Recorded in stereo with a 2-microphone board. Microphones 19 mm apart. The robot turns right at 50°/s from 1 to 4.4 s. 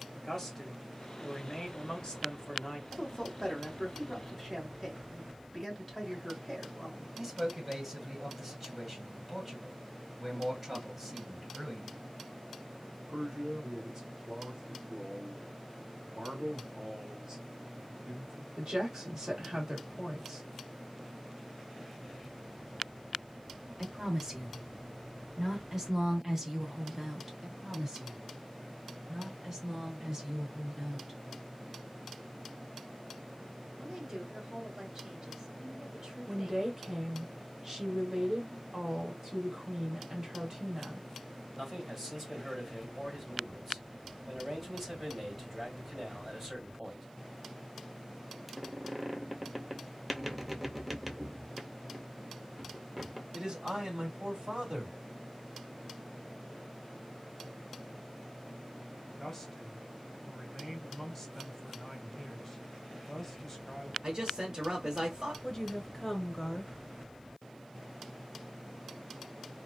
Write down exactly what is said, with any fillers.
Augustine, who remained amongst them for night. Ethel felt better, and after a few drops of champagne, began to tidy her hair. Well, he spoke evasively of the situation in Portugal, where more trouble seemed brewing. Persia with its cloth gold, marble halls. The Jacksons had their points. I promise you, not as long as you hold out. I promise you, not as long as you hold out. When they do, her whole life changes. When day came, she related all to the Queen and Troutina. Nothing has since been heard of him or his movements, and arrangements have been made to drag the canal at a certain point. It is I and my poor father. Augustine, who remained amongst them for nine years, thus described. I just sent her up as I thought. Would you have come, Garth?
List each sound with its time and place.
0.1 s a man speaking: 25° left, 1.3 m; by 2.8 s 115° left, 1.3 m
2.9 s a man speaking: 110° left, 1.3 m; by 7.1 s 175° right, 1.3 m
7.2 s a man speaking: 10° right (ahead or behind), 1.8 m
13.1 s a man speaking: 35° right (ahead or behind), 1.2 m
18.6 s a woman speaking: 35° right (ahead or behind), 1.4 m
23.8 s a woman speaking: 25° right (ahead or behind), 1.0 m
27.4 s a woman speaking: 20° right (ahead or behind), 1.5 m
33.8 s a woman speaking: 30° right (ahead or behind), 1.3 m
36.3 s a woman speaking: 30° right (ahead or behind), 1.4 m
41.6 s a man speaking: 10° right (ahead or behind), 1.8 m
48.5 s a squeak: centre (ahead or behind), 0.6 m
53.3 s a man speaking: 45° right (ahead or behind), 1.6 m
59.1 s a man speaking: 15° left (ahead or behind), 1.0 m
64.0 s a man speaking: 40° right (ahead or behind), 1.0 m
65.4 s a woman speaking: 15° left (ahead or behind), 0.9 m